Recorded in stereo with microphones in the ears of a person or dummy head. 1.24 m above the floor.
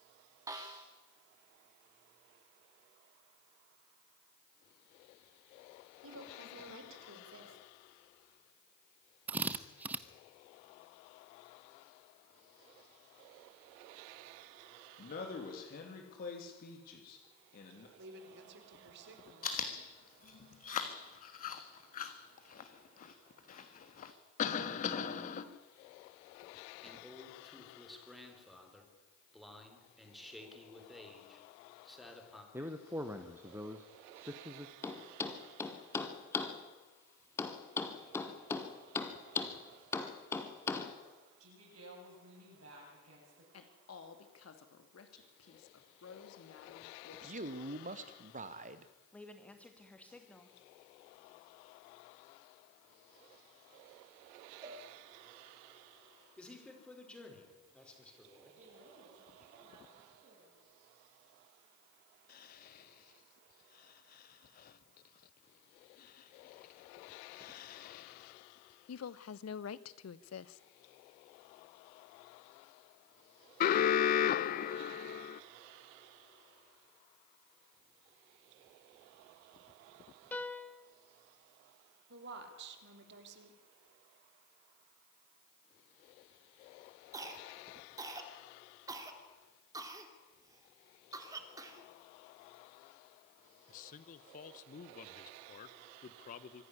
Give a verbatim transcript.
Another was Henry Clay Speeches. And not even answer to her signal. An old, toothless grandfather, blind and shaky with age, sat upon. They were the forerunners of those dispositions. You must ride. Laban answered to her signal. Is he fit for the journey? That's Mister Lloyd. Evil has no right to exist. Watch, murmured Darcy. A single false move on his part would probably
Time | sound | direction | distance
0.5 | a snare drum | 15° right (ahead or behind) | 2.0 m
6.0 | a woman speaking | 85° right | 3.5 m
9.3 | a drill | 10° right (ahead or behind) | 0.8 m
15.0 | a man speaking | 50° left (ahead or behind) | 2.5 m
18.0 | a woman speaking | 70° right (ahead or behind) | 4 m
19.4 | chewing | 50° left (ahead or behind) | 1.6 m
24.4 | a cough | 40° left (ahead or behind) | 1.9 m
26.8 | a man speaking | 5° right (ahead or behind) | 4 m
32.5 | a man speaking | 10° right (ahead or behind) | 0.8 m
34.8 | a thud | 15° left (ahead or behind) | 1.9 m
41.4 | a woman speaking | 80° right | 8.5 m
43.5 | a woman speaking | 80° left | 2.5 m
47.2 | a man speaking | 35° right (ahead or behind) | 0.9 m
49.1 | a woman speaking | 10° left (ahead or behind) | 2.5 m
54.6 | a cowbell | 20° right (ahead or behind) | 1.9 m
56.4 | a man speaking | centre (ahead or behind) | 5 m
58.6 | a woman speaking | 55° right (ahead or behind) | 7.5 m
62.3 | whispering | 50° left (ahead or behind) | 0.8 m
68.9 | a woman speaking | 85° left | 1.0 m
73.6 | an alarm | 50° left (ahead or behind) | 0.6 m
80.3 | a piano | 5° left (ahead or behind) | 1.2 m
82.1 | a woman speaking | 70° right (ahead or behind) | 3 m
87.1 | a cough | 25° right (ahead or behind) | 3 m
93.7 | a man speaking | 45° left (ahead or behind) | 1.2 m